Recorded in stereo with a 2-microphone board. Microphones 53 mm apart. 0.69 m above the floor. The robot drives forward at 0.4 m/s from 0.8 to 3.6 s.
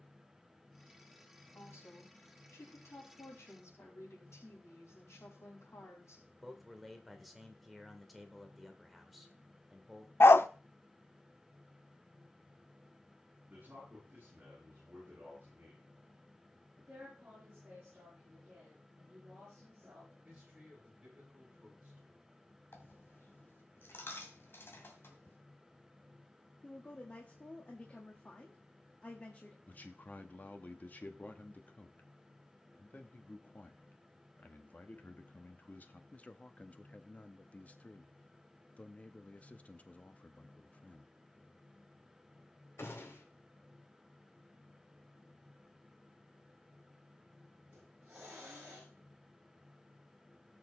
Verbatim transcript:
Also, she could tell fortunes by reading T Vs and shuffling cards. Both were laid by the same peer on the table of the upper house, and both The talk of this man was worth it all to me. Thereupon his face darkened again, and he lost himself in the mystery of the biblical post. He will go to night school and become refined? I ventured. But she cried loudly that she had brought him the coat. And then he grew quiet, and invited her to come into his house. Mister Hawkins would have none but these three, though neighborly assistance was offered by both men.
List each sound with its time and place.
1.6 s a woman speaking: 65° left (ahead or behind), 5.5 m; by 6.2 s 70° left (ahead or behind), 5 m
6.4 s a man speaking: centre (ahead or behind), 1.8 m
10.2 s a dog barking: 55° left (ahead or behind), 0.5 m
13.5 s a man speaking: 40° right (ahead or behind), 9 m
16.8 s a woman speaking: 30° right (ahead or behind), 8.5 m
20.2 s a man speaking: 25° right (ahead or behind), 7.5 m
22.7 s a dropped coin: 50° left (ahead or behind), 2 m
26.6 s a woman speaking: 30° left (ahead or behind), 1.5 m
29.7 s a man speaking: 35° left (ahead or behind), 1.1 m
36.1 s a man speaking: 30° left (ahead or behind), 0.7 m
42.8 s a gunshot: 60° left (ahead or behind), 2.0 m
47.7 s a hiss: 25° right (ahead or behind), 7 m